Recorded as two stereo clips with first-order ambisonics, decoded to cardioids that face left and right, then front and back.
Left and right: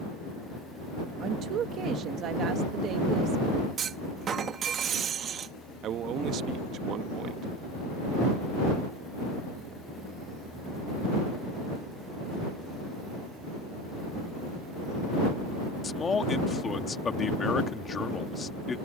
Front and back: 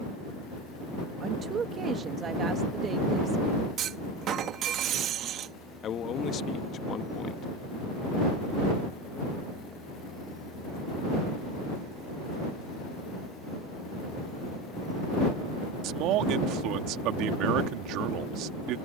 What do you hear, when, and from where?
1.2 s a woman speaking: 125° right
3.8 s a clunk: 140° right
5.8 s a man speaking: 50° right
15.8 s a man speaking: 160° left